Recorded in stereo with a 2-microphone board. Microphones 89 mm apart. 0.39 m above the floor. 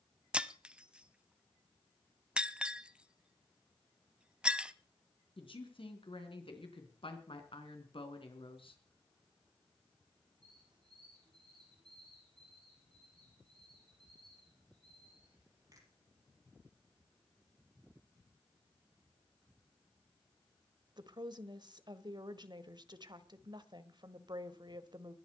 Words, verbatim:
Did you think, Granny, that you could bite my iron bow and arrows? The prosiness of the originators detracted nothing from the bravery of the movement.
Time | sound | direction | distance
0.3 | breaking glass | 10° right (ahead or behind) | 0.7 m
5.4 | a man speaking | 70° left (ahead or behind) | 3.5 m
10.4 | a squeak | 55° right (ahead or behind) | 9.5 m
15.7 | a finger snap | 40° right (ahead or behind) | 7.5 m
21.0 | a woman speaking | 55° right (ahead or behind) | 1.3 m